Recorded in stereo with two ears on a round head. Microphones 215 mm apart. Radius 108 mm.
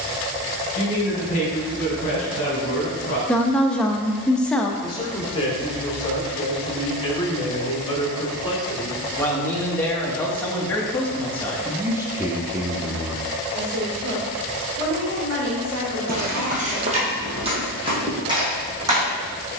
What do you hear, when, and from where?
0.7 s a man speaking: 35° left (ahead or behind), 3 m
3.3 s a woman speaking: 5° left (ahead or behind), 0.6 m
4.8 s a man speaking: 20° left (ahead or behind), 2 m
9.2 s a man speaking: 10° left (ahead or behind), 1.4 m
11.7 s a man speaking: 10° right (ahead or behind), 1.0 m
13.5 s a woman speaking: 55° right (ahead or behind), 2.5 m
16.1 s footsteps: 40° right (ahead or behind), 1.6 m; by 19.5 s 15° right (ahead or behind), 3.5 m